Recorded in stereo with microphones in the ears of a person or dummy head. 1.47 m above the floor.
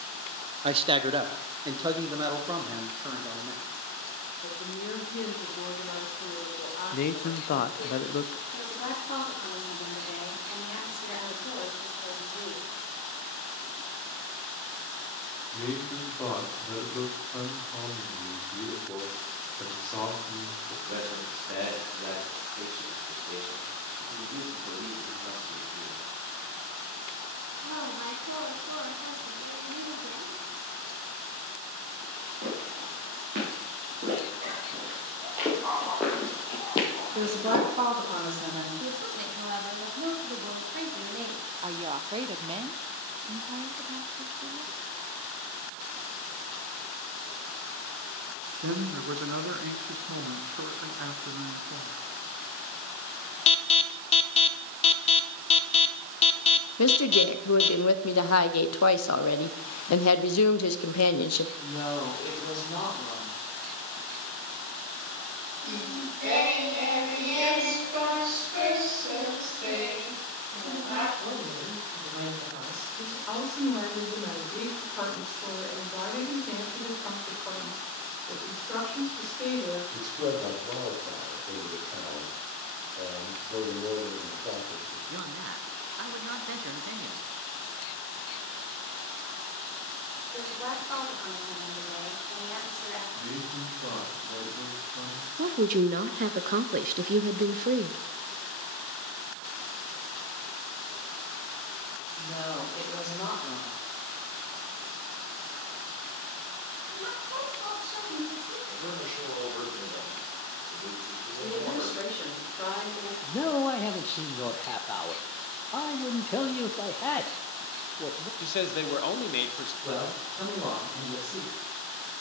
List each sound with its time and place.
0.6 s a man speaking: 30° right (ahead or behind), 0.5 m; by 3.6 s 15° right (ahead or behind), 2 m
4.4 s a woman speaking: 50° left (ahead or behind), 1.8 m
6.9 s a man speaking: 40° left (ahead or behind), 0.5 m
8.5 s a woman speaking: 45° left (ahead or behind), 4.5 m
15.5 s a man speaking: 10° left (ahead or behind), 2.5 m
20.8 s a man speaking: 55° right (ahead or behind), 2.5 m
27.6 s a woman speaking: 75° right (ahead or behind), 1.3 m
32.4 s footsteps: 60° right (ahead or behind), 5 m; by 37.7 s 45° left (ahead or behind), 3 m
37.1 s a woman speaking: 30° right (ahead or behind), 3 m
38.8 s a woman speaking: 45° right (ahead or behind), 1.7 m
41.6 s a woman speaking: 30° right (ahead or behind), 0.5 m
48.6 s a man speaking: 55° right (ahead or behind), 0.9 m
53.5 s an alarm: 35° left (ahead or behind), 0.6 m
56.8 s a woman speaking: 80° left, 0.6 m
61.6 s a woman speaking: 30° left (ahead or behind), 4 m
65.6 s singing: 45° right (ahead or behind), 5.5 m
71.2 s a woman speaking: 55° right (ahead or behind), 5.5 m
73.3 s a woman speaking: 10° left (ahead or behind), 5 m
79.9 s a man speaking: 20° right (ahead or behind), 4 m
85.1 s a man speaking: 65° right (ahead or behind), 0.9 m
90.3 s a woman speaking: centre (ahead or behind), 6 m
93.1 s a man speaking: 65° right (ahead or behind), 2.5 m
95.4 s a woman speaking: 45° right (ahead or behind), 0.6 m
102.2 s a woman speaking: 25° left (ahead or behind), 4 m
106.9 s a woman speaking: 55° right (ahead or behind), 5.5 m
108.7 s a man speaking: 65° right (ahead or behind), 5.5 m
111.4 s a woman speaking: 15° left (ahead or behind), 5 m
113.2 s a man speaking: 15° left (ahead or behind), 0.7 m
118.4 s a man speaking: 55° left (ahead or behind), 1.0 m
119.8 s a man speaking: 10° right (ahead or behind), 4 m